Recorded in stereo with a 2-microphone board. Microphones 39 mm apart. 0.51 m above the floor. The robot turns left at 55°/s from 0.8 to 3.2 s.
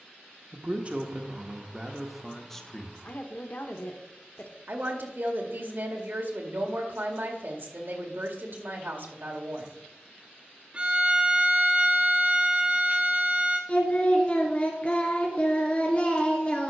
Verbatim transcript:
The bridge opened on a rather fine street. I have no doubt of it. But I want to feel that these men of yours would no more climb my fence than they would burst into my house without a warrant.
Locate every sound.
0.5 s a man speaking: 100° right, 0.9 m; by 3.0 s 140° left, 0.9 m
3.0 s a woman speaking: 50° left (ahead or behind), 1.0 m
4.7 s a woman speaking: 60° right (ahead or behind), 1.7 m
10.7 s a violin: 25° right (ahead or behind), 1.3 m
13.7 s singing: 35° left (ahead or behind), 1.5 m